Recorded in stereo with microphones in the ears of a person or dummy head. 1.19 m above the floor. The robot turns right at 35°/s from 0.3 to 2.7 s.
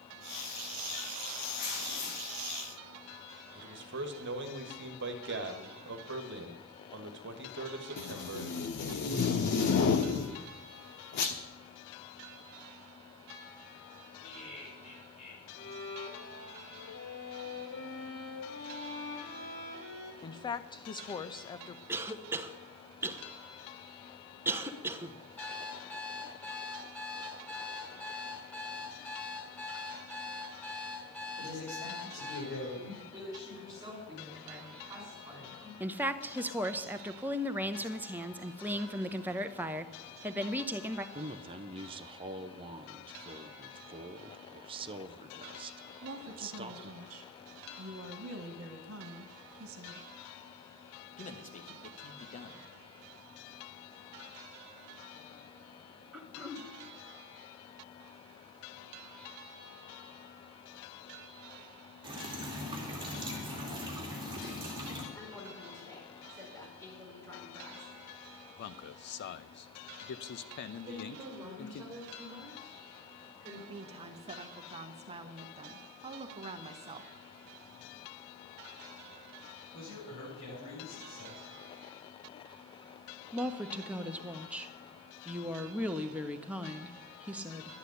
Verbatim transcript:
He was first knowingly seen by Gad of Berlin on the twenty-third of September. In fact, his horse, after In fact, his horse, after pulling the reins from his hands and fleeing from the Confederate fire, had been retaken by... Some of them used a hollow wand filled with gold or silver dust. Not for too much. You are really very kind, he said. Humanly speaking, it can be done. Vanka sighs, dips his pen in the ink, and can... Meantime, said Uncle John, smiling at them. I'll look around myself. Was your herb gathering a success? Lawford took out his watch. You are really very kind, he said.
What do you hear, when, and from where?
1.6 s tearing paper: 75° left (ahead or behind), 6 m; by 2.2 s 55° left (ahead or behind), 6 m
3.5 s a man speaking: 45° right (ahead or behind), 1.6 m
8.0 s tape being pulled: 45° left (ahead or behind), 1.0 m
14.2 s laughter: 45° left (ahead or behind), 4.5 m
15.6 s a violin: 70° left (ahead or behind), 3 m
20.2 s a woman speaking: 30° left (ahead or behind), 0.8 m
21.9 s a cough: 15° right (ahead or behind), 0.8 m
25.4 s an alarm clock: 15° left (ahead or behind), 4.5 m
31.4 s a man speaking: 80° left, 6 m
33.1 s a woman speaking: 10° right (ahead or behind), 5.5 m
35.8 s a woman speaking: 15° right (ahead or behind), 0.8 m
41.1 s a man speaking: 30° right (ahead or behind), 0.6 m
46.0 s a woman speaking: 60° right (ahead or behind), 1.5 m
51.2 s a man speaking: 45° left (ahead or behind), 1.5 m
56.1 s throat clearing: 5° right (ahead or behind), 1.3 m
62.0 s dripping: 15° right (ahead or behind), 2.5 m
65.1 s a woman speaking: 20° left (ahead or behind), 5 m
68.6 s a man speaking: 60° left (ahead or behind), 0.7 m
70.8 s a woman speaking: 10° right (ahead or behind), 3.5 m
73.7 s a woman speaking: 25° right (ahead or behind), 0.9 m
79.7 s a man speaking: 65° left (ahead or behind), 9 m
83.3 s a woman speaking: 10° right (ahead or behind), 1.0 m